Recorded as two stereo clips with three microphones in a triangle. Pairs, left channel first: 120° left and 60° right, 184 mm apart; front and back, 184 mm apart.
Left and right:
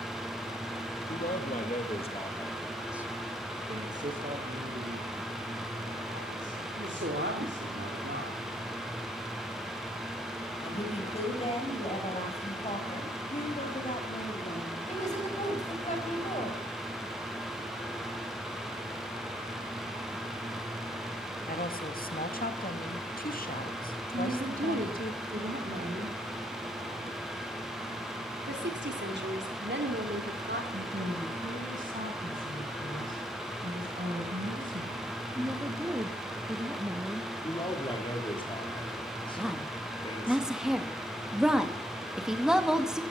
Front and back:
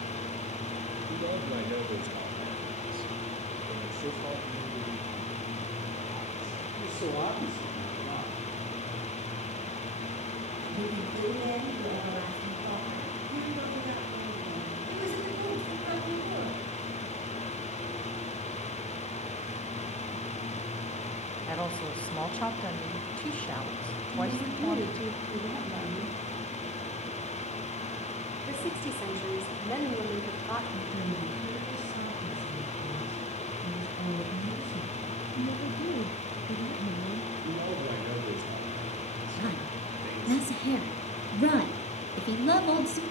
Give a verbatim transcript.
Who knows? I know there's not happiness. And it's so far from me. It's so obvious. We can put it in the everlasting Father. We look at that word again. It was in the book for every book. Had also a small chopped onion, two shallots, twice the tomato. For sixty centuries, men and women have gotten through the various softness of the things. It was all amazing. You never did. You don't know. You know that I know there's not. Run. Massa Harry, run. If you love old Sue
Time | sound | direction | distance
1.1 | a man speaking | 155° left | 2.5 m
6.8 | a man speaking | 50° right | 3 m
10.6 | a woman speaking | 175° left | 6.5 m
13.3 | a woman speaking | 165° left | 3 m
14.9 | a woman speaking | 170° left | 6 m
21.5 | a woman speaking | 85° left | 1.9 m
24.1 | a woman speaking | 100° right | 3.5 m
28.5 | a woman speaking | 80° right | 3.5 m
30.7 | a woman speaking | 15° right | 9 m
35.4 | a woman speaking | 15° left | 1.6 m
37.4 | a man speaking | 175° right | 4.5 m
39.4 | a woman speaking | 25° left | 2.5 m